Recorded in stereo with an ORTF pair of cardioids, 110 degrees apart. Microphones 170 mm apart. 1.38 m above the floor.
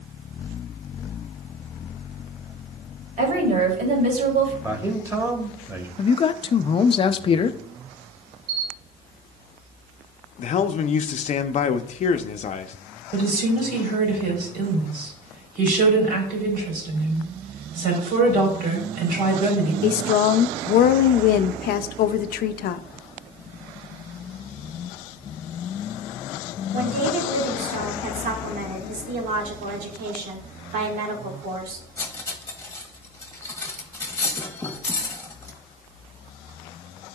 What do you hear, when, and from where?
3.2 s a woman speaking: 50° right, 3 m
4.6 s a man speaking: 15° right, 1.6 m
6.0 s a man speaking: 30° left, 0.5 m
8.5 s a camera shutter: 70° right, 3.5 m
10.4 s a man speaking: 45° left, 0.7 m
13.1 s a woman speaking: 65° right, 4 m
19.8 s a woman speaking: 65° left, 0.6 m
26.7 s a woman speaking: 65° right, 1.8 m
32.0 s cutlery clinking: 15° left, 1.4 m